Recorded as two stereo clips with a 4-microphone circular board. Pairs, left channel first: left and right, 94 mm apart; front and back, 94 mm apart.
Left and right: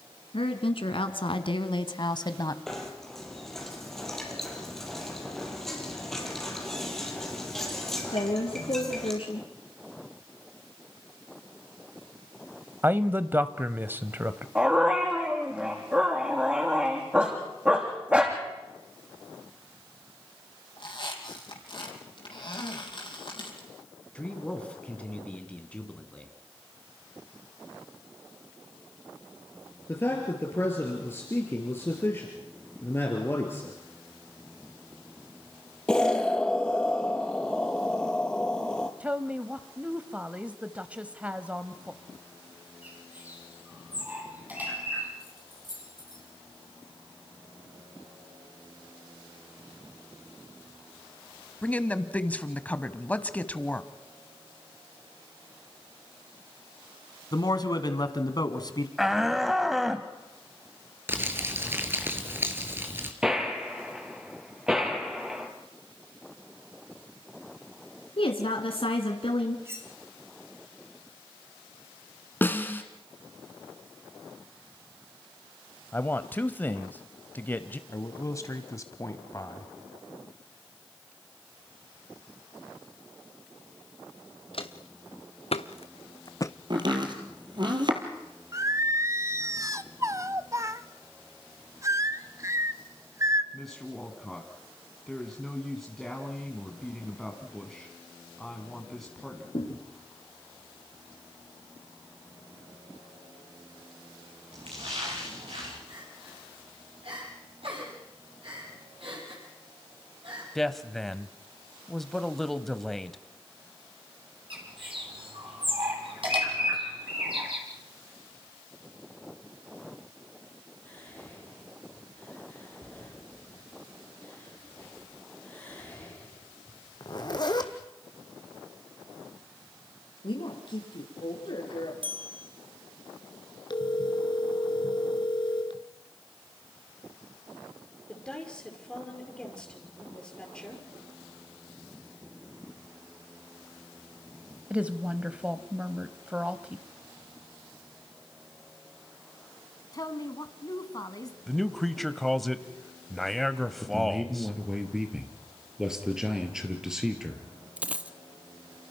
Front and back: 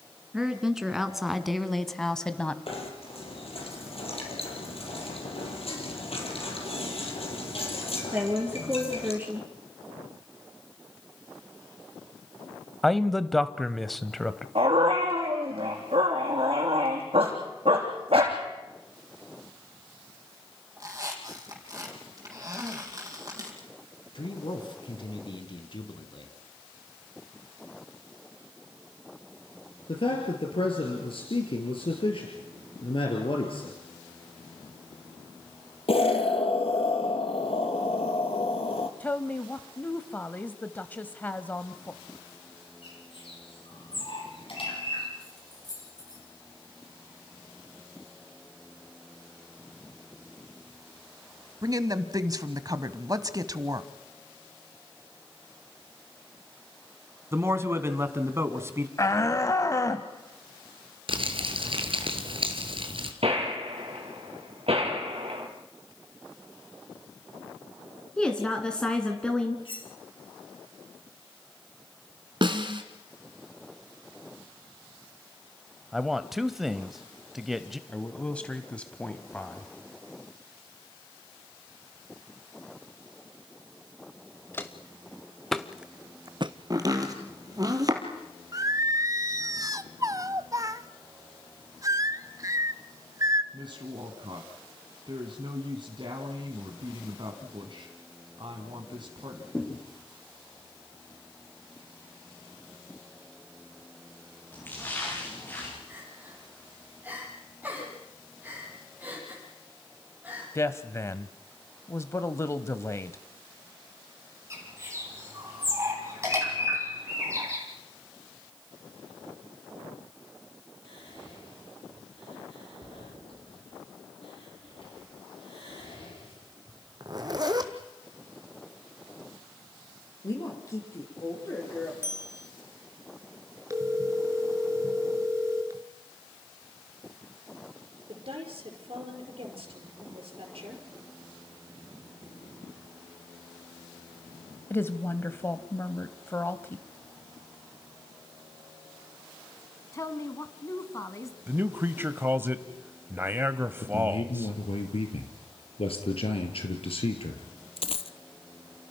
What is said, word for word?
Her adventure outside Déroulate's house had not... That was the closed version. I'm the doctor, miss, interrupted. Green Wolf, continued the Indian jubilantly. The fact that the president was speaking was sufficient, no matter what he said. Tell me what new follies the Duchess has on foot. Bring in them things from the cupboard and let's get to work. The Moors who had been left in the boat were speed... Ah! He is not the size of Billy. I want two things to get... G I will illustrate this point by... Mister Walcott, there is no use dallying or beating about the bush. I want this partner. Death, then, was but a little delayed. We won't keep you older, girl. The dice had fallen against him, Miss Thatcher. It is wonderful, murmured Ferralti. Tell me what new follies... The new creature calls it Niagara Falls. The maiden went away weeping, lest the giant should have deceived her.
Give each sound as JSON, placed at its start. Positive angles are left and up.
{"t": 0.3, "sound": "a woman speaking", "azimuth_deg": 100, "distance_m": 3.0}
{"t": 2.7, "sound": "knocking", "azimuth_deg": 5, "distance_m": 5.0}
{"t": 8.1, "sound": "a woman speaking", "azimuth_deg": 115, "distance_m": 5.0}
{"t": 12.8, "sound": "a man speaking", "azimuth_deg": -85, "distance_m": 1.0}
{"t": 14.6, "sound": "a dog barking", "azimuth_deg": -165, "distance_m": 6.0}
{"t": 20.8, "sound": "a squeak", "azimuth_deg": 125, "distance_m": 5.5}
{"t": 24.1, "sound": "a man speaking", "azimuth_deg": 15, "distance_m": 3.0}
{"t": 29.9, "sound": "a man speaking", "azimuth_deg": 25, "distance_m": 4.0}
{"t": 35.9, "sound": "an explosion", "azimuth_deg": 10, "distance_m": 2.5}
{"t": 39.0, "sound": "a woman speaking", "azimuth_deg": -40, "distance_m": 1.0}
{"t": 42.8, "sound": "a bird", "azimuth_deg": -15, "distance_m": 8.0}
{"t": 45.2, "sound": "keys jangling", "azimuth_deg": 45, "distance_m": 9.0}
{"t": 51.6, "sound": "a woman speaking", "azimuth_deg": 160, "distance_m": 1.4}
{"t": 57.3, "sound": "a man speaking", "azimuth_deg": 125, "distance_m": 2.5}
{"t": 59.0, "sound": "a shout", "azimuth_deg": -5, "distance_m": 1.1}
{"t": 61.1, "sound": "crumpling", "azimuth_deg": -160, "distance_m": 2.5}
{"t": 63.2, "sound": "a gunshot", "azimuth_deg": -170, "distance_m": 4.5}
{"t": 68.2, "sound": "a woman speaking", "azimuth_deg": 80, "distance_m": 2.5}
{"t": 69.7, "sound": "cutlery clinking", "azimuth_deg": -25, "distance_m": 3.0}
{"t": 72.4, "sound": "a snare drum", "azimuth_deg": 160, "distance_m": 1.7}
{"t": 75.9, "sound": "a man speaking", "azimuth_deg": 100, "distance_m": 1.0}
{"t": 77.9, "sound": "a man speaking", "azimuth_deg": 70, "distance_m": 1.3}
{"t": 84.5, "sound": "footsteps", "azimuth_deg": 65, "distance_m": 2.0}
{"t": 86.7, "sound": "chopping", "azimuth_deg": -130, "distance_m": 3.0}
{"t": 88.5, "sound": "singing", "azimuth_deg": -140, "distance_m": 0.9}
{"t": 93.5, "sound": "a woman speaking", "azimuth_deg": 175, "distance_m": 2.5}
{"t": 99.5, "sound": "a thud", "azimuth_deg": 75, "distance_m": 8.5}
{"t": 104.5, "sound": "a splash", "azimuth_deg": -65, "distance_m": 9.0}
{"t": 105.9, "sound": "crying", "azimuth_deg": -110, "distance_m": 9.5}
{"t": 110.5, "sound": "a woman speaking", "azimuth_deg": 5, "distance_m": 1.1}
{"t": 114.5, "sound": "a bird", "azimuth_deg": -120, "distance_m": 5.5}
{"t": 120.8, "sound": "whispering", "azimuth_deg": 20, "distance_m": 9.5}
{"t": 127.0, "sound": "a zipper", "azimuth_deg": 135, "distance_m": 1.9}
{"t": 130.2, "sound": "a woman speaking", "azimuth_deg": 55, "distance_m": 10.0}
{"t": 132.0, "sound": "a bell", "azimuth_deg": -120, "distance_m": 2.5}
{"t": 133.7, "sound": "a phone ringing", "azimuth_deg": 125, "distance_m": 2.0}
{"t": 138.1, "sound": "a woman speaking", "azimuth_deg": 170, "distance_m": 5.5}
{"t": 144.7, "sound": "a woman speaking", "azimuth_deg": -25, "distance_m": 1.1}
{"t": 149.9, "sound": "a woman speaking", "azimuth_deg": 50, "distance_m": 2.0}
{"t": 151.5, "sound": "a man speaking", "azimuth_deg": 175, "distance_m": 1.0}
{"t": 153.8, "sound": "a man speaking", "azimuth_deg": -5, "distance_m": 4.0}
{"t": 157.8, "sound": "a dropped coin", "azimuth_deg": -15, "distance_m": 0.9}